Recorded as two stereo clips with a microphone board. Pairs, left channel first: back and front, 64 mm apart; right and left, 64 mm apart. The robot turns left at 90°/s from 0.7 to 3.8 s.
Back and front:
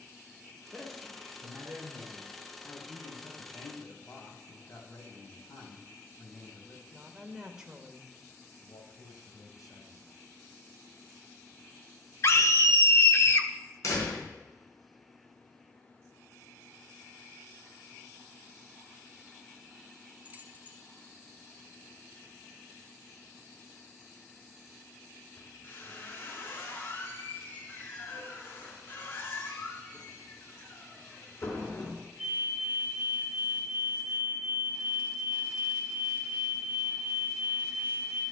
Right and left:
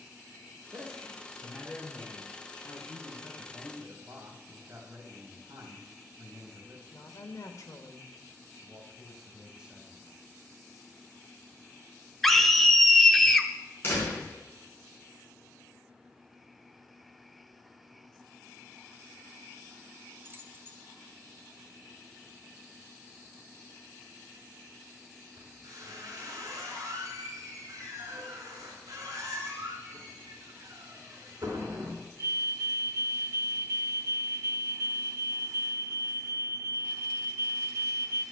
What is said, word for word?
Good. So now there's a, how easy such a dangerous box is got ready in time when you enter this. Not unnaturally. Walk towards the other side.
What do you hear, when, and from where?
0.7 s a man speaking: 95° left, 1.9 m; by 2.3 s 50° right, 1.9 m
2.6 s a man speaking: 115° right, 3 m; by 6.8 s 140° left, 3 m
6.9 s a woman speaking: 80° right, 1.5 m
8.6 s a man speaking: 170° left, 2.5 m
12.2 s a scream: 175° right, 1.0 m
13.8 s a door slam: 145° right, 4.5 m
20.2 s keys jangling: 55° left, 0.8 m
25.4 s a squeak: 125° left, 4 m
32.2 s a fire alarm: 105° right, 4 m